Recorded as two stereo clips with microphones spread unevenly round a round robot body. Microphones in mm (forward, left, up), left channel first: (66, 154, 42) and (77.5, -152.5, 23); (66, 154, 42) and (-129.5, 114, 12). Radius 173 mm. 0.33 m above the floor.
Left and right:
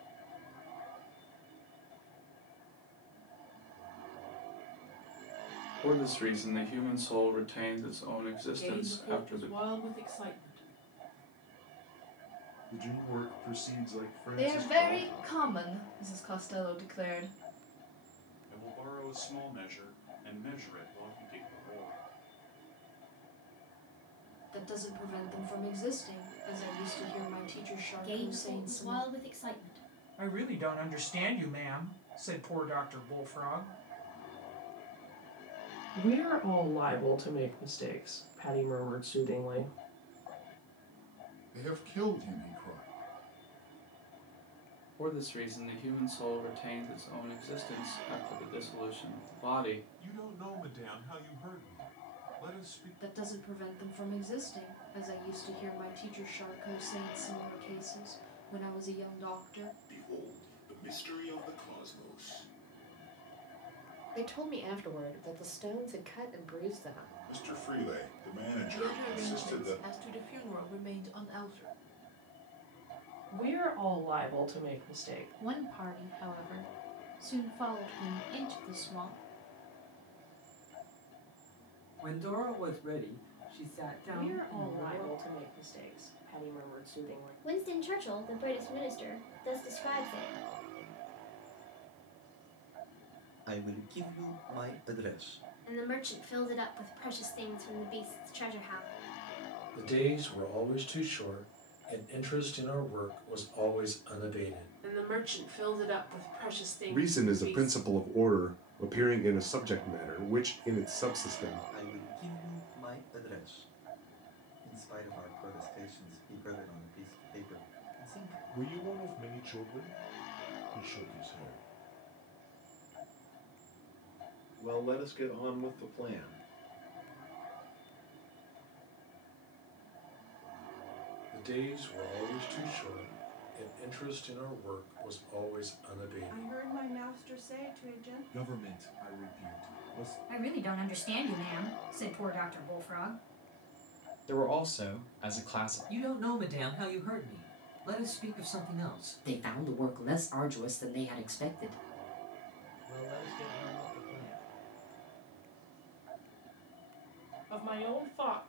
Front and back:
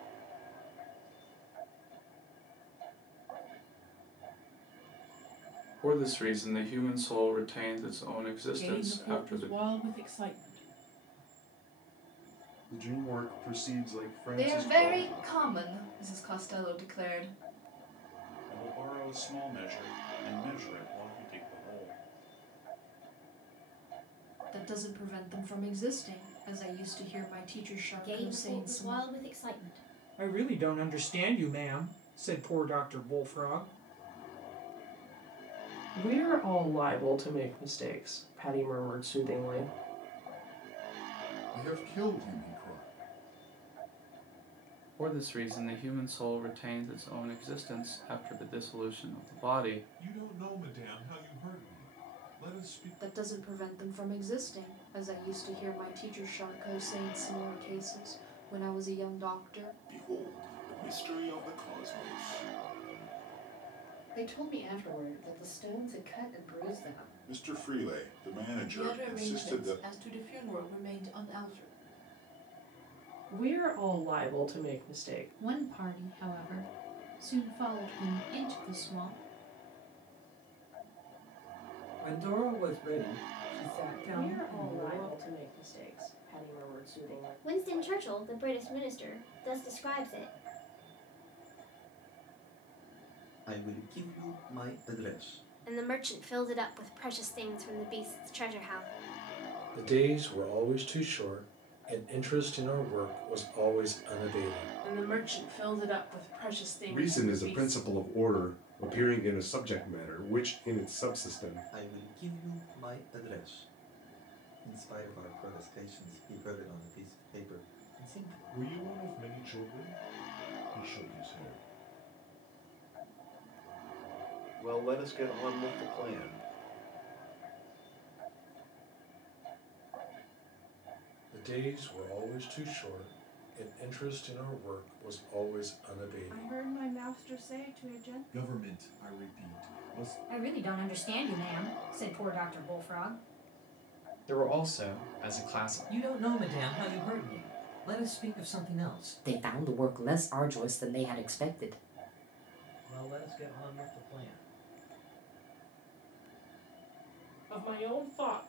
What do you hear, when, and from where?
5.8 s a man speaking: 125° left, 1.4 m
8.5 s a woman speaking: 160° left, 1.9 m
12.7 s a man speaking: 95° left, 1.8 m
14.4 s a woman speaking: straight behind, 1.8 m
18.5 s a man speaking: 155° left, 1.6 m
24.5 s a woman speaking: 170° left, 2.5 m
28.0 s a woman speaking: 40° left, 1.4 m
30.2 s a woman speaking: 160° right, 1.4 m
36.0 s a woman speaking: 85° left, 1.5 m
41.5 s a man speaking: 95° right, 1.4 m
45.0 s a man speaking: 140° left, 0.9 m
50.0 s a man speaking: 175° left, 2.5 m
53.0 s a woman speaking: 135° left, 1.1 m
59.9 s a man speaking: 125° left, 1.3 m
64.2 s a woman speaking: 5° right, 1.1 m
67.3 s a man speaking: 155° left, 1.8 m
68.7 s a woman speaking: 175° left, 1.9 m
73.3 s a woman speaking: 150° right, 2.0 m
75.4 s a woman speaking: 160° right, 1.9 m
82.0 s a man speaking: 160° left, 2 m
84.1 s a woman speaking: 75° right, 1.0 m
87.4 s a woman speaking: 40° left, 0.9 m
93.5 s a man speaking: 75° right, 1.0 m
95.7 s a woman speaking: 115° left, 1.0 m
99.8 s a man speaking: 165° left, 1.3 m
104.8 s a woman speaking: 100° right, 1.1 m
106.9 s a man speaking: 35° right, 0.9 m
111.7 s a man speaking: 175° left, 1.2 m
118.5 s a man speaking: 30° right, 1.3 m
124.6 s a man speaking: 115° left, 1.4 m
131.3 s a man speaking: 140° right, 1.2 m
136.3 s a woman speaking: 90° right, 1.0 m
138.3 s a man speaking: 175° left, 2.5 m
140.3 s a woman speaking: 110° right, 1.8 m
144.3 s a man speaking: 30° left, 1.0 m
145.9 s a man speaking: 115° right, 2.0 m
149.2 s a man speaking: 130° left, 1.0 m
152.8 s a man speaking: 115° right, 2 m
157.5 s a woman speaking: 50° left, 1.2 m